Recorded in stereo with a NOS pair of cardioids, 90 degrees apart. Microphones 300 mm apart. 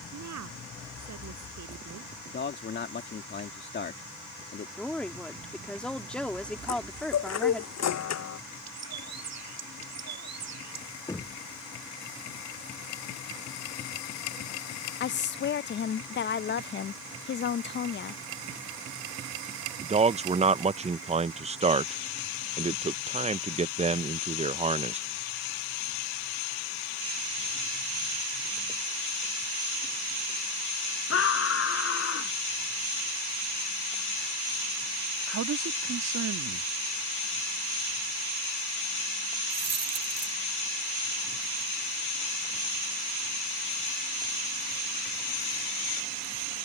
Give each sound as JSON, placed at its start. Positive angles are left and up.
{"t": 0.1, "sound": "a woman speaking", "azimuth_deg": -65}
{"t": 2.3, "sound": "a man speaking", "azimuth_deg": 35}
{"t": 4.8, "sound": "a woman speaking", "azimuth_deg": 5}
{"t": 6.7, "sound": "a chime", "azimuth_deg": 60}
{"t": 8.7, "sound": "a bird", "azimuth_deg": -65}
{"t": 11.1, "sound": "knocking", "azimuth_deg": 10}
{"t": 15.0, "sound": "a woman speaking", "azimuth_deg": 35}
{"t": 19.8, "sound": "a man speaking", "azimuth_deg": -25}
{"t": 31.1, "sound": "a scream", "azimuth_deg": 50}
{"t": 35.3, "sound": "a man speaking", "azimuth_deg": -55}
{"t": 39.5, "sound": "a dropped coin", "azimuth_deg": -60}